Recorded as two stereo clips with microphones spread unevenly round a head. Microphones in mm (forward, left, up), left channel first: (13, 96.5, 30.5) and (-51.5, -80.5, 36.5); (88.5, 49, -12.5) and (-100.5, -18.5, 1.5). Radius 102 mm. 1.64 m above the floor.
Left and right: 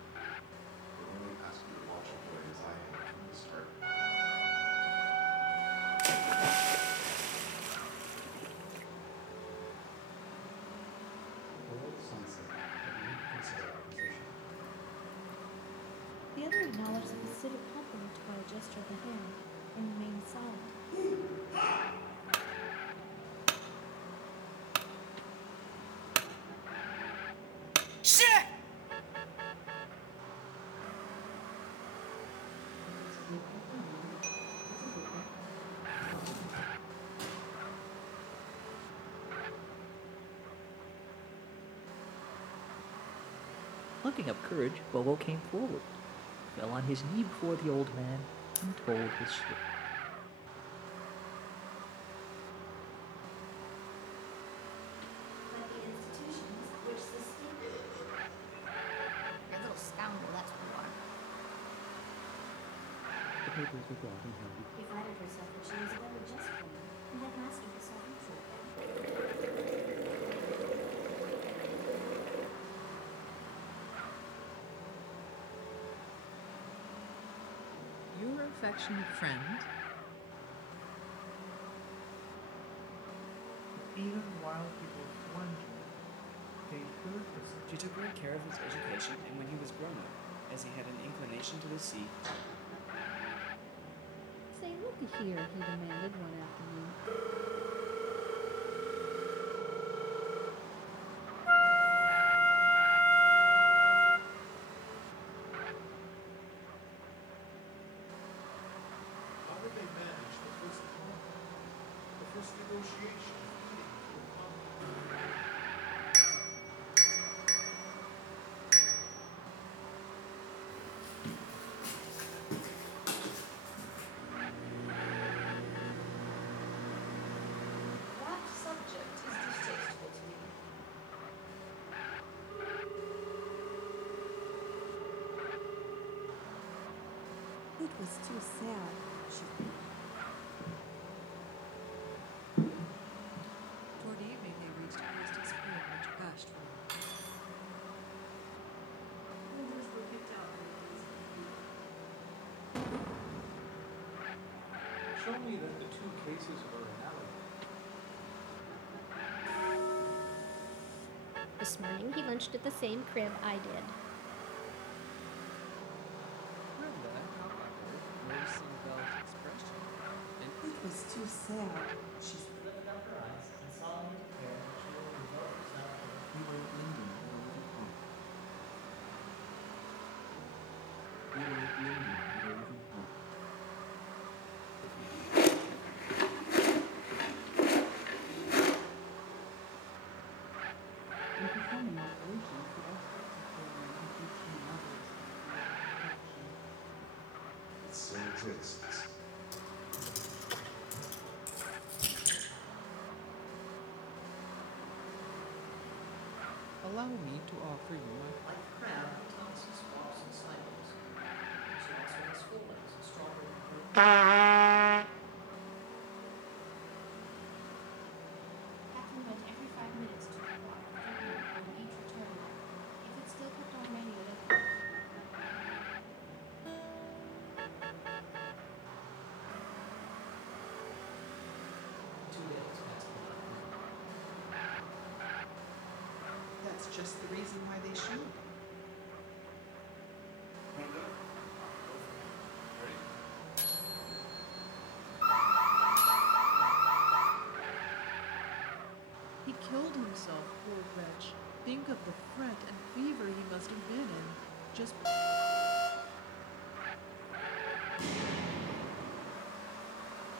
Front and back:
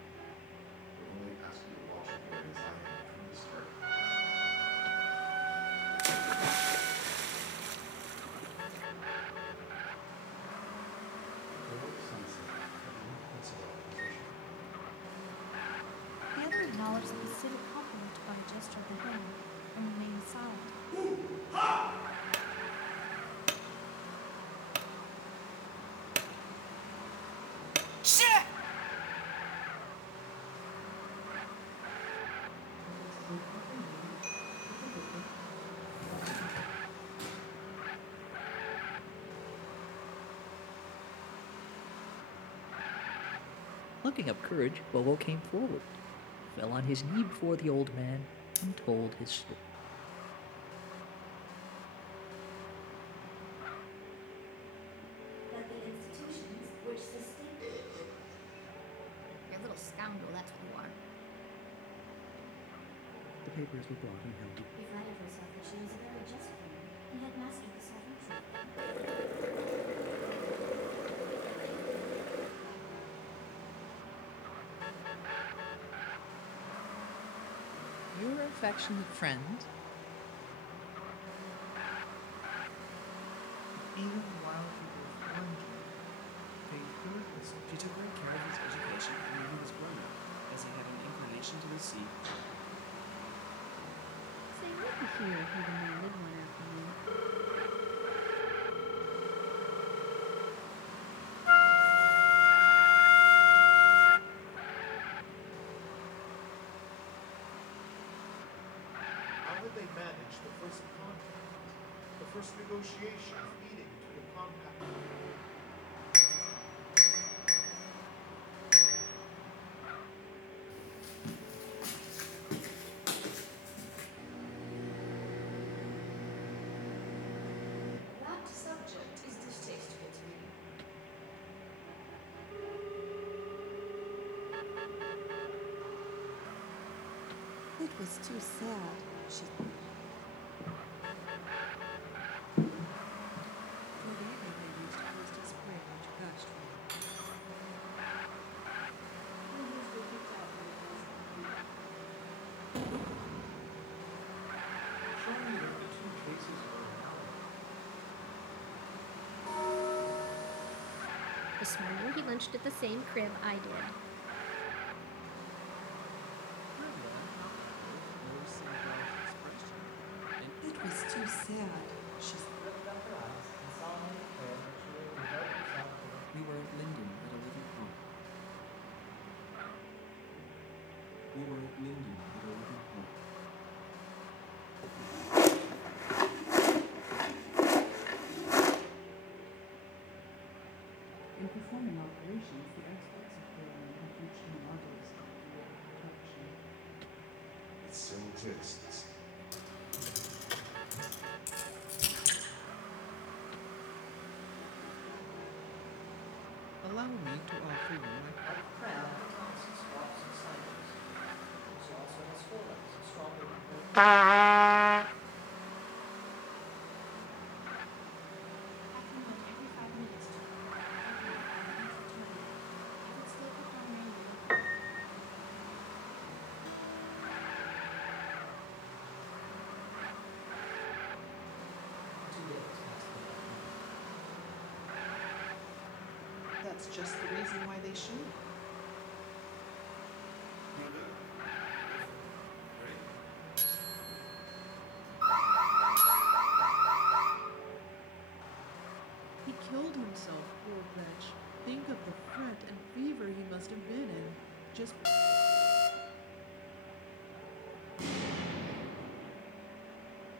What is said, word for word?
only ask you to watch it as I am from the start. The other acknowledged that the city compliment by a gesture of the hand and remained silent. Shit! Plucking up courage, Bobo came forward, fell on his knee before the old man, and told his story. But the institutions which sustain you. You're a little scoundrel, that's what you are. The papers were brought in handy. You flattered yourself that she was a very just woman, and had mastered the self-hatred. Your affectionate friend, even while he was young, they proved this. She took great care of his education, and when he was grown up, as he had an inclination to the sea. Say, what is here? He demanded one afternoon. They managed the first contact, the first negotiation leading to a compact. What subject is distasteful to you? It was too sad. Show me that the two cases are analogous. This morning he lunched at the same crib I did. It was too sad. She spread out her eyes and solemnly declared that she would revoke herself. We were at Linden at a little pump. We were at Linden at a little pump. In performing operations, the experts have proven that teaching others protection. It still exists. Allow me to offer you a crown that tells us walks and cycles. She also has four legs, stronger than both. Acting like every five minutes to the work, if it still could run manually. Two days, that's enough. That's just the reason why they shoot. He killed himself, poor wretch. Think of the fret and fever he must have been in. Just...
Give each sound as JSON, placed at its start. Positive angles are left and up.
{"t": 1.0, "sound": "a man speaking", "azimuth_deg": -125, "distance_m": 9.0}
{"t": 3.8, "sound": "a trumpet", "azimuth_deg": -150, "distance_m": 4.0}
{"t": 6.0, "sound": "a splash", "azimuth_deg": -150, "distance_m": 0.7}
{"t": 11.7, "sound": "a man speaking", "azimuth_deg": 140, "distance_m": 7.5}
{"t": 13.9, "sound": "a microwave", "azimuth_deg": -70, "distance_m": 0.7}
{"t": 16.4, "sound": "a woman speaking", "azimuth_deg": 5, "distance_m": 1.5}
{"t": 20.9, "sound": "a shout", "azimuth_deg": 110, "distance_m": 1.3}
{"t": 22.3, "sound": "a clunk", "azimuth_deg": -105, "distance_m": 0.9}
{"t": 28.0, "sound": "a shout", "azimuth_deg": -145, "distance_m": 0.9}
{"t": 32.9, "sound": "a woman speaking", "azimuth_deg": -105, "distance_m": 6.5}
{"t": 34.2, "sound": "a bell", "azimuth_deg": -95, "distance_m": 3.0}
{"t": 35.9, "sound": "a drawer", "azimuth_deg": 65, "distance_m": 4.0}
{"t": 37.2, "sound": "a gunshot", "azimuth_deg": -120, "distance_m": 9.5}
{"t": 44.0, "sound": "a man speaking", "azimuth_deg": -25, "distance_m": 0.5}
{"t": 48.5, "sound": "scissors", "azimuth_deg": 60, "distance_m": 1.0}
{"t": 55.5, "sound": "a woman speaking", "azimuth_deg": -95, "distance_m": 7.0}
{"t": 57.6, "sound": "a bird", "azimuth_deg": 130, "distance_m": 8.0}
{"t": 59.5, "sound": "a woman speaking", "azimuth_deg": -120, "distance_m": 1.1}
{"t": 63.5, "sound": "a man speaking", "azimuth_deg": -15, "distance_m": 0.9}
{"t": 64.8, "sound": "a woman speaking", "azimuth_deg": 165, "distance_m": 7.5}
{"t": 68.8, "sound": "boiling", "azimuth_deg": -60, "distance_m": 2.5}
{"t": 78.1, "sound": "a woman speaking", "azimuth_deg": 55, "distance_m": 0.5}
{"t": 83.8, "sound": "a man speaking", "azimuth_deg": -15, "distance_m": 1.9}
{"t": 87.7, "sound": "a man speaking", "azimuth_deg": -160, "distance_m": 1.3}
{"t": 92.2, "sound": "a microwave", "azimuth_deg": 180, "distance_m": 9.5}
{"t": 94.5, "sound": "a woman speaking", "azimuth_deg": -170, "distance_m": 0.7}
{"t": 97.1, "sound": "a ringtone", "azimuth_deg": -15, "distance_m": 1.1}
{"t": 101.5, "sound": "a flute", "azimuth_deg": -10, "distance_m": 0.6}
{"t": 109.4, "sound": "a man speaking", "azimuth_deg": 105, "distance_m": 6.5}
{"t": 114.8, "sound": "a bicycle bell", "azimuth_deg": -75, "distance_m": 3.0}
{"t": 120.7, "sound": "footsteps", "azimuth_deg": 15, "distance_m": 3.5}
{"t": 124.2, "sound": "a microwave", "azimuth_deg": -90, "distance_m": 5.0}
{"t": 128.1, "sound": "a woman speaking", "azimuth_deg": 155, "distance_m": 7.0}
{"t": 132.5, "sound": "a ringtone", "azimuth_deg": -100, "distance_m": 6.5}
{"t": 137.8, "sound": "a woman speaking", "azimuth_deg": -155, "distance_m": 0.5}
{"t": 139.6, "sound": "footsteps", "azimuth_deg": 110, "distance_m": 4.0}
{"t": 144.0, "sound": "a woman speaking", "azimuth_deg": -120, "distance_m": 1.4}
{"t": 146.9, "sound": "cutlery clinking", "azimuth_deg": -120, "distance_m": 3.5}
{"t": 149.5, "sound": "a woman speaking", "azimuth_deg": -90, "distance_m": 5.5}
{"t": 152.8, "sound": "an explosion", "azimuth_deg": 160, "distance_m": 1.2}
{"t": 155.2, "sound": "a man speaking", "azimuth_deg": -175, "distance_m": 4.5}
{"t": 159.5, "sound": "a bell", "azimuth_deg": 90, "distance_m": 1.5}
{"t": 161.6, "sound": "a woman speaking", "azimuth_deg": -155, "distance_m": 0.8}
{"t": 166.7, "sound": "a woman speaking", "azimuth_deg": -140, "distance_m": 0.8}
{"t": 170.6, "sound": "a woman speaking", "azimuth_deg": -5, "distance_m": 2.5}
{"t": 172.6, "sound": "a man speaking", "azimuth_deg": -65, "distance_m": 7.0}
{"t": 176.3, "sound": "a man speaking", "azimuth_deg": 55, "distance_m": 1.8}
{"t": 181.3, "sound": "a man speaking", "azimuth_deg": -45, "distance_m": 3.5}
{"t": 184.8, "sound": "a drawer", "azimuth_deg": 95, "distance_m": 1.6}
{"t": 191.4, "sound": "a woman speaking", "azimuth_deg": -35, "distance_m": 2.0}
{"t": 197.8, "sound": "a man speaking", "azimuth_deg": 140, "distance_m": 6.5}
{"t": 199.5, "sound": "typing on a keyboard", "azimuth_deg": 45, "distance_m": 5.5}
{"t": 201.5, "sound": "a crack", "azimuth_deg": 0, "distance_m": 5.5}
{"t": 206.8, "sound": "a woman speaking", "azimuth_deg": -170, "distance_m": 0.6}
{"t": 208.4, "sound": "a man speaking", "azimuth_deg": -80, "distance_m": 8.0}
{"t": 213.9, "sound": "a trumpet", "azimuth_deg": -75, "distance_m": 0.5}
{"t": 218.9, "sound": "a woman speaking", "azimuth_deg": -165, "distance_m": 4.0}
{"t": 224.5, "sound": "a piano", "azimuth_deg": -80, "distance_m": 1.6}
{"t": 226.7, "sound": "a guitar", "azimuth_deg": -10, "distance_m": 2.5}
{"t": 232.2, "sound": "a man speaking", "azimuth_deg": -115, "distance_m": 7.5}
{"t": 236.6, "sound": "a woman speaking", "azimuth_deg": -70, "distance_m": 3.0}
{"t": 240.8, "sound": "a bicycle bell", "azimuth_deg": 175, "distance_m": 8.0}
{"t": 245.2, "sound": "an alarm", "azimuth_deg": 130, "distance_m": 6.0}
{"t": 249.5, "sound": "a woman speaking", "azimuth_deg": -120, "distance_m": 1.1}
{"t": 255.1, "sound": "an alarm", "azimuth_deg": 0, "distance_m": 2.0}
{"t": 258.0, "sound": "an explosion", "azimuth_deg": -130, "distance_m": 7.0}